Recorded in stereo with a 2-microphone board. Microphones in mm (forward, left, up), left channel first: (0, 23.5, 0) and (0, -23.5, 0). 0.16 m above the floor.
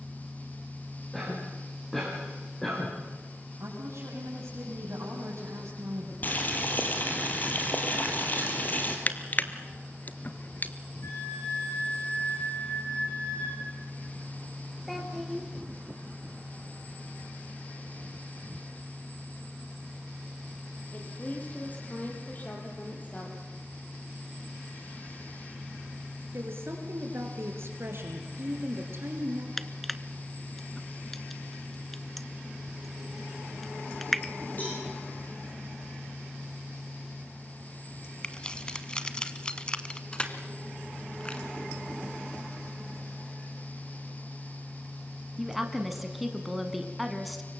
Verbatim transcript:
I thought your Eminence did me the honor to ask none of the... Betty. It cleaves to its triumph for shelter from itself. There was something about the expression, even the tiny moment. You alchemists are capable of the utterest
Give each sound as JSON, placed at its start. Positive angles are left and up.
{"t": 1.1, "sound": "a cough", "side_deg": 10, "distance_m": 5.0}
{"t": 3.6, "sound": "a woman speaking", "side_deg": -75, "distance_m": 8.0}
{"t": 6.2, "sound": "boiling", "side_deg": 40, "distance_m": 3.0}
{"t": 9.1, "sound": "crushing", "side_deg": 40, "distance_m": 1.0}
{"t": 11.0, "sound": "a flute", "side_deg": 75, "distance_m": 9.0}
{"t": 14.9, "sound": "a child speaking", "side_deg": 5, "distance_m": 2.0}
{"t": 20.9, "sound": "a woman speaking", "side_deg": 35, "distance_m": 5.0}
{"t": 26.3, "sound": "a woman speaking", "side_deg": -60, "distance_m": 3.0}
{"t": 29.6, "sound": "crushing", "side_deg": 5, "distance_m": 0.6}
{"t": 34.6, "sound": "a cowbell", "side_deg": 40, "distance_m": 8.0}
{"t": 38.2, "sound": "keys jangling", "side_deg": 20, "distance_m": 0.9}
{"t": 40.1, "sound": "crushing", "side_deg": 25, "distance_m": 1.6}
{"t": 45.4, "sound": "a woman speaking", "side_deg": 0, "distance_m": 1.5}